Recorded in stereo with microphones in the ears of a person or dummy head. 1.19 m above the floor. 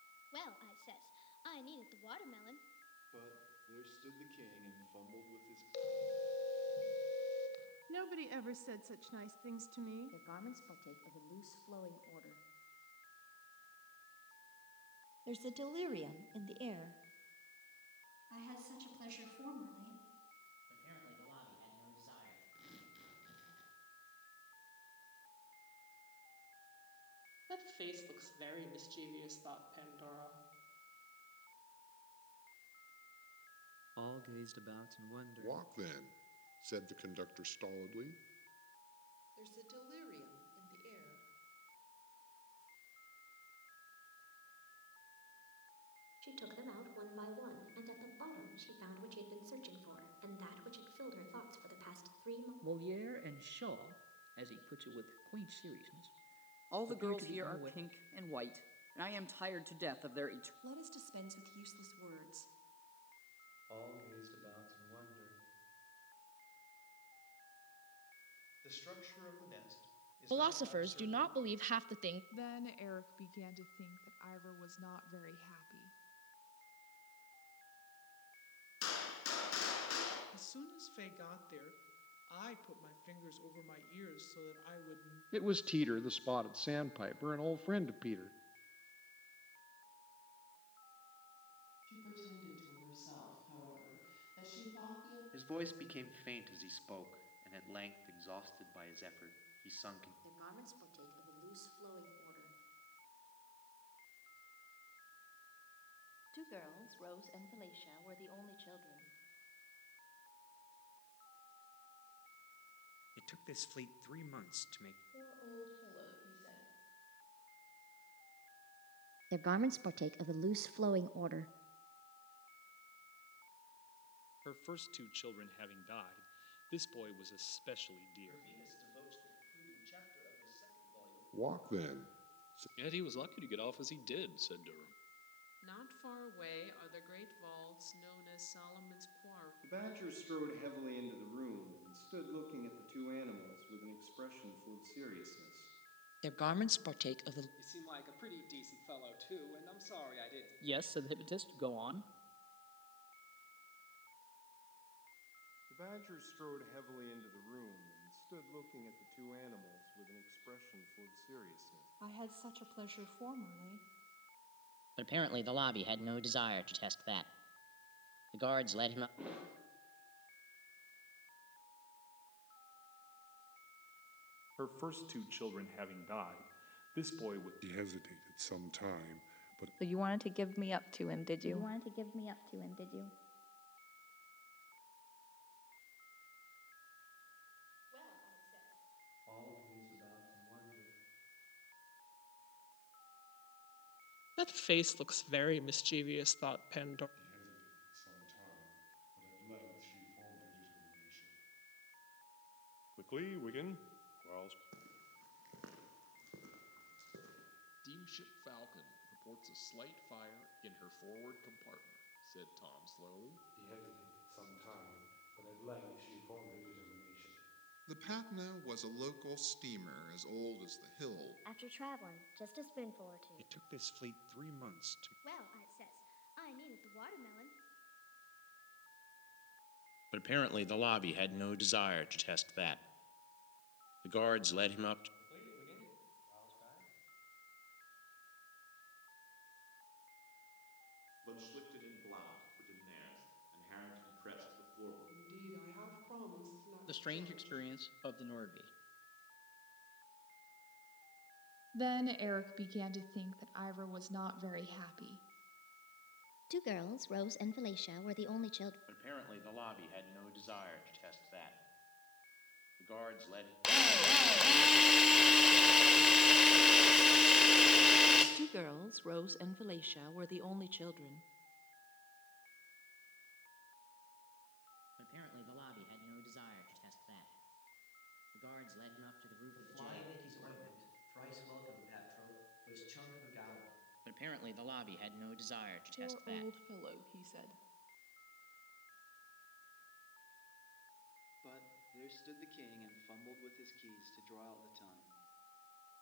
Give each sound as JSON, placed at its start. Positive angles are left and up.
{"t": 0.3, "sound": "a woman speaking", "side_deg": 35, "distance_m": 1.5}
{"t": 3.1, "sound": "a man speaking", "side_deg": -40, "distance_m": 3.5}
{"t": 5.7, "sound": "a phone ringing", "side_deg": 45, "distance_m": 4.5}
{"t": 7.9, "sound": "a woman speaking", "side_deg": -65, "distance_m": 0.8}
{"t": 10.1, "sound": "a woman speaking", "side_deg": 65, "distance_m": 1.5}
{"t": 15.3, "sound": "a woman speaking", "side_deg": -30, "distance_m": 1.4}
{"t": 18.3, "sound": "a woman speaking", "side_deg": -50, "distance_m": 9.5}
{"t": 20.7, "sound": "a man speaking", "side_deg": -65, "distance_m": 6.5}
{"t": 22.6, "sound": "tearing paper", "side_deg": 5, "distance_m": 8.5}
{"t": 27.5, "sound": "a woman speaking", "side_deg": -20, "distance_m": 3.5}
{"t": 34.0, "sound": "a man speaking", "side_deg": -60, "distance_m": 0.8}
{"t": 35.4, "sound": "a man speaking", "side_deg": -45, "distance_m": 0.9}
{"t": 39.4, "sound": "a woman speaking", "side_deg": -50, "distance_m": 4.0}
{"t": 46.2, "sound": "a woman speaking", "side_deg": -80, "distance_m": 4.5}
{"t": 52.6, "sound": "a man speaking", "side_deg": -55, "distance_m": 1.0}
{"t": 56.7, "sound": "a man speaking", "side_deg": -5, "distance_m": 0.7}
{"t": 60.6, "sound": "a woman speaking", "side_deg": -80, "distance_m": 3.0}
{"t": 63.7, "sound": "a man speaking", "side_deg": -10, "distance_m": 6.5}
{"t": 68.6, "sound": "a man speaking", "side_deg": 20, "distance_m": 6.5}
{"t": 70.3, "sound": "a woman speaking", "side_deg": -40, "distance_m": 0.7}
{"t": 72.3, "sound": "a woman speaking", "side_deg": 75, "distance_m": 0.8}
{"t": 78.8, "sound": "a gunshot", "side_deg": 80, "distance_m": 7.0}
{"t": 80.3, "sound": "a woman speaking", "side_deg": 50, "distance_m": 2.5}
{"t": 85.3, "sound": "a man speaking", "side_deg": 0, "distance_m": 0.6}
{"t": 91.9, "sound": "a woman speaking", "side_deg": 50, "distance_m": 7.5}
{"t": 95.3, "sound": "a man speaking", "side_deg": -5, "distance_m": 2.5}
{"t": 100.2, "sound": "a woman speaking", "side_deg": -75, "distance_m": 3.0}
{"t": 106.3, "sound": "a woman speaking", "side_deg": 5, "distance_m": 2.0}
{"t": 113.2, "sound": "a man speaking", "side_deg": 65, "distance_m": 1.3}
{"t": 115.1, "sound": "a woman speaking", "side_deg": 40, "distance_m": 6.0}
{"t": 119.3, "sound": "a woman speaking", "side_deg": -50, "distance_m": 0.5}
{"t": 124.5, "sound": "a man speaking", "side_deg": 40, "distance_m": 0.9}
{"t": 128.3, "sound": "a man speaking", "side_deg": 40, "distance_m": 7.5}
{"t": 131.3, "sound": "a man speaking", "side_deg": -30, "distance_m": 0.7}
{"t": 132.8, "sound": "a man speaking", "side_deg": 45, "distance_m": 0.9}
{"t": 135.6, "sound": "a woman speaking", "side_deg": 75, "distance_m": 2.5}
{"t": 139.6, "sound": "a man speaking", "side_deg": -50, "distance_m": 2.5}
{"t": 146.2, "sound": "a woman speaking", "side_deg": 55, "distance_m": 0.9}
{"t": 147.6, "sound": "a man speaking", "side_deg": 15, "distance_m": 3.0}
{"t": 150.6, "sound": "a man speaking", "side_deg": -25, "distance_m": 0.7}
{"t": 155.7, "sound": "a man speaking", "side_deg": -15, "distance_m": 1.6}
{"t": 162.0, "sound": "a woman speaking", "side_deg": -30, "distance_m": 1.8}
{"t": 165.0, "sound": "a man speaking", "side_deg": -25, "distance_m": 0.7}
{"t": 169.2, "sound": "a thud", "side_deg": -5, "distance_m": 9.5}
{"t": 174.6, "sound": "a man speaking", "side_deg": -15, "distance_m": 1.7}
{"t": 177.6, "sound": "a man speaking", "side_deg": -55, "distance_m": 0.7}
{"t": 179.8, "sound": "a woman speaking", "side_deg": 0, "distance_m": 0.5}
{"t": 181.4, "sound": "a woman speaking", "side_deg": 15, "distance_m": 1.1}
{"t": 187.9, "sound": "a woman speaking", "side_deg": -40, "distance_m": 6.5}
{"t": 189.3, "sound": "a man speaking", "side_deg": -25, "distance_m": 7.0}
{"t": 194.4, "sound": "a woman speaking", "side_deg": 35, "distance_m": 0.5}
{"t": 197.2, "sound": "a man speaking", "side_deg": -40, "distance_m": 6.5}
{"t": 203.0, "sound": "a man speaking", "side_deg": 35, "distance_m": 1.2}
{"t": 204.7, "sound": "footsteps", "side_deg": -70, "distance_m": 4.0}
{"t": 207.8, "sound": "a man speaking", "side_deg": 25, "distance_m": 1.5}
{"t": 213.6, "sound": "a man speaking", "side_deg": 5, "distance_m": 5.0}
{"t": 217.9, "sound": "a man speaking", "side_deg": -60, "distance_m": 1.3}
{"t": 221.4, "sound": "a woman speaking", "side_deg": -10, "distance_m": 1.4}
{"t": 223.4, "sound": "a man speaking", "side_deg": -30, "distance_m": 0.8}
{"t": 225.2, "sound": "a woman speaking", "side_deg": 45, "distance_m": 1.7}
{"t": 230.1, "sound": "a man speaking", "side_deg": 40, "distance_m": 0.7}
{"t": 235.2, "sound": "a man speaking", "side_deg": 30, "distance_m": 6.0}
{"t": 241.2, "sound": "a man speaking", "side_deg": -65, "distance_m": 4.5}
{"t": 245.1, "sound": "a woman speaking", "side_deg": -45, "distance_m": 5.5}
{"t": 246.9, "sound": "a man speaking", "side_deg": 30, "distance_m": 1.2}
{"t": 251.7, "sound": "a woman speaking", "side_deg": -20, "distance_m": 1.2}
{"t": 256.5, "sound": "a woman speaking", "side_deg": 60, "distance_m": 0.7}
{"t": 258.9, "sound": "a man speaking", "side_deg": 5, "distance_m": 3.0}
{"t": 263.6, "sound": "a drill", "side_deg": -5, "distance_m": 2.5}
{"t": 268.4, "sound": "a woman speaking", "side_deg": -5, "distance_m": 0.7}
{"t": 275.0, "sound": "a man speaking", "side_deg": -65, "distance_m": 1.6}
{"t": 279.6, "sound": "a man speaking", "side_deg": 75, "distance_m": 10.0}
{"t": 284.1, "sound": "a man speaking", "side_deg": -50, "distance_m": 1.3}
{"t": 286.0, "sound": "a woman speaking", "side_deg": -45, "distance_m": 1.3}
{"t": 291.4, "sound": "a man speaking", "side_deg": 15, "distance_m": 3.0}